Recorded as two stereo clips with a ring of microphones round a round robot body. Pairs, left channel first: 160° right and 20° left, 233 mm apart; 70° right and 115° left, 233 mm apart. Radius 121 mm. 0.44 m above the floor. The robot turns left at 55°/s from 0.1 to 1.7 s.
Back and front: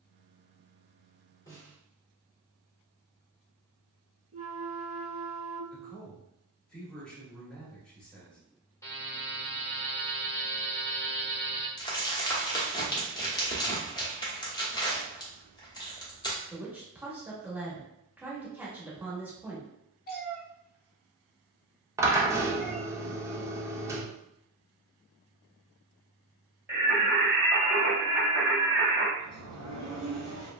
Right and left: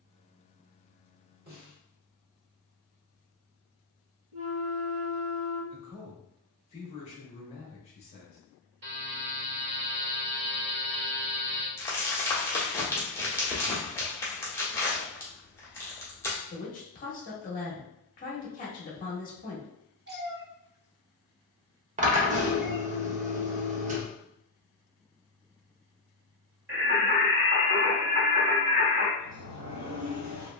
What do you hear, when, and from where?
1.5 s a snare drum: 135° left, 1.8 m; by 1.8 s 120° left, 1.8 m
4.3 s a flute: 85° left, 1.7 m
5.7 s a man speaking: 75° right, 1.0 m
8.8 s a buzzer: 130° left, 1.5 m
11.8 s crumpling: 130° right, 1.1 m
16.5 s a woman speaking: 55° right, 1.0 m
20.1 s a cat meowing: 150° left, 0.9 m
22.0 s a drill: 90° left, 0.6 m
26.7 s singing: 100° left, 1.8 m
29.2 s a sliding door: 140° left, 1.7 m